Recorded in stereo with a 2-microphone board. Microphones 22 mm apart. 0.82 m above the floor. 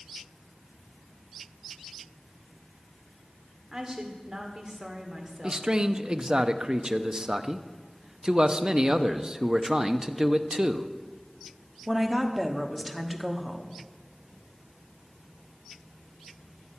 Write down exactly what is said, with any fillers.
I should not be sorry myself. A strange, exotic creature, this Saki. To us, many others who were trying to do it too. When I got better, it was time to go home.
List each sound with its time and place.
3.7 s a woman speaking: 30° right (ahead or behind), 1.9 m
5.4 s a man speaking: 40° right (ahead or behind), 0.6 m
11.9 s a woman speaking: 15° right (ahead or behind), 1.1 m